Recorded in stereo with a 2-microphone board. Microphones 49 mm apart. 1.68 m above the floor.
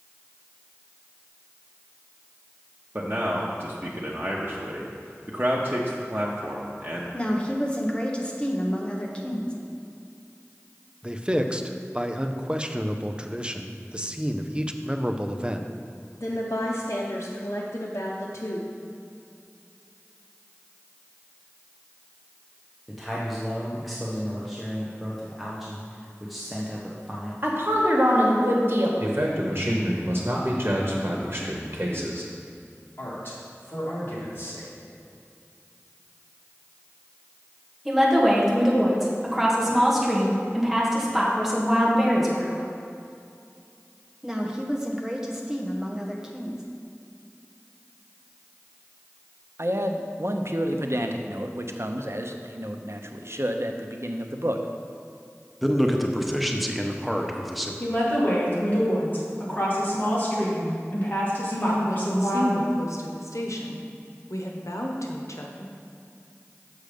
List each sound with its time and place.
3.0 s a man speaking: 40° right (ahead or behind), 0.7 m
7.1 s a woman speaking: 20° left (ahead or behind), 1.1 m
11.0 s a man speaking: 20° right (ahead or behind), 0.5 m
16.2 s a woman speaking: 80° left, 0.8 m
22.9 s a man speaking: centre (ahead or behind), 0.9 m
27.4 s a woman speaking: 50° right (ahead or behind), 1.5 m
29.0 s a man speaking: 50° right (ahead or behind), 1.0 m
33.0 s a man speaking: 45° left (ahead or behind), 2.5 m
37.9 s a woman speaking: 5° right (ahead or behind), 1.6 m
44.2 s a woman speaking: 10° right (ahead or behind), 1.1 m
49.6 s a man speaking: 60° right (ahead or behind), 0.6 m
55.6 s a man speaking: centre (ahead or behind), 0.7 m
57.8 s a woman speaking: 35° left (ahead or behind), 2 m
61.5 s a woman speaking: 80° left, 1.0 m